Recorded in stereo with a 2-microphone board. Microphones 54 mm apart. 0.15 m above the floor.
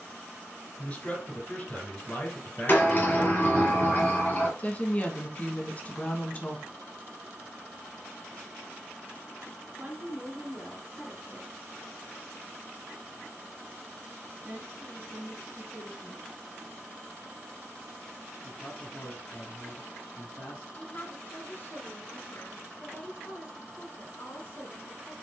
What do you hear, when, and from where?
0.8 s a man speaking: 25° left (ahead or behind), 2.5 m
2.7 s a sliding door: 40° left (ahead or behind), 2 m
4.6 s a woman speaking: 30° left (ahead or behind), 1.1 m
9.8 s a woman speaking: 30° right (ahead or behind), 2 m
14.4 s a woman speaking: 15° right (ahead or behind), 1.7 m
18.4 s a man speaking: 35° left (ahead or behind), 1.2 m
20.7 s a woman speaking: 45° left (ahead or behind), 1.7 m